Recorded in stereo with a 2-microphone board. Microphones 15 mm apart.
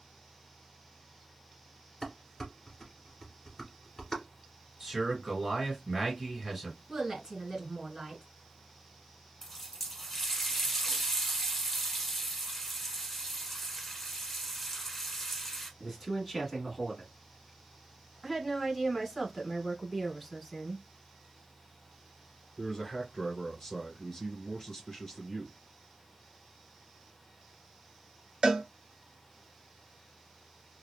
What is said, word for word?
Sir Goliath, Maggie has a... We'll let in a little more light. It is too enchanting, the whole of it. I had no idea myself that my work would be over so soon. There is a hack driver outside who is even more suspicious than you.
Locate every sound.
2.0 s dishes clattering: 25° left (ahead or behind), 1.3 m
4.8 s a man speaking: 15° right (ahead or behind), 2.0 m
6.9 s a woman speaking: 40° right (ahead or behind), 2.0 m
9.4 s a running tap: 10° left (ahead or behind), 0.8 m
15.8 s a man speaking: 5° right (ahead or behind), 1.2 m
18.2 s a woman speaking: 10° left (ahead or behind), 1.0 m
22.6 s a man speaking: 30° left (ahead or behind), 1.7 m
28.4 s a cowbell: 60° right (ahead or behind), 0.9 m